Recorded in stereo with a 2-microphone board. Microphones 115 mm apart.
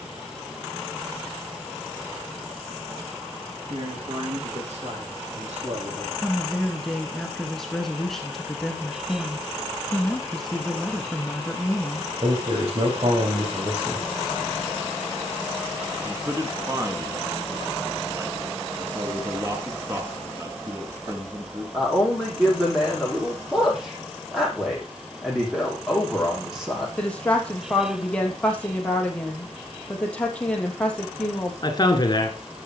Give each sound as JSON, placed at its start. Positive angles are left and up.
{"t": 3.7, "sound": "a man speaking", "side_deg": -70, "distance_m": 7.5}
{"t": 6.2, "sound": "a woman speaking", "side_deg": 5, "distance_m": 1.4}
{"t": 12.2, "sound": "a man speaking", "side_deg": -60, "distance_m": 4.5}
{"t": 16.0, "sound": "a man speaking", "side_deg": -25, "distance_m": 1.8}
{"t": 21.7, "sound": "a man speaking", "side_deg": 0, "distance_m": 6.0}
{"t": 27.0, "sound": "a woman speaking", "side_deg": 10, "distance_m": 3.5}
{"t": 31.6, "sound": "a man speaking", "side_deg": 40, "distance_m": 1.6}